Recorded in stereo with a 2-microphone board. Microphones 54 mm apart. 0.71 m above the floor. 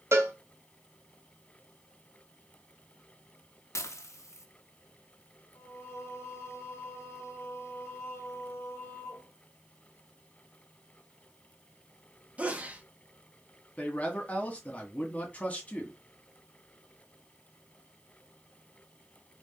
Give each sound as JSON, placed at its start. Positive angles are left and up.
{"t": 0.1, "sound": "a cowbell", "side_deg": -50, "distance_m": 1.2}
{"t": 3.8, "sound": "dishes clattering", "side_deg": 65, "distance_m": 0.7}
{"t": 5.5, "sound": "singing", "side_deg": 55, "distance_m": 1.1}
{"t": 12.4, "sound": "a sneeze", "side_deg": -25, "distance_m": 0.9}
{"t": 13.8, "sound": "a man speaking", "side_deg": 25, "distance_m": 1.4}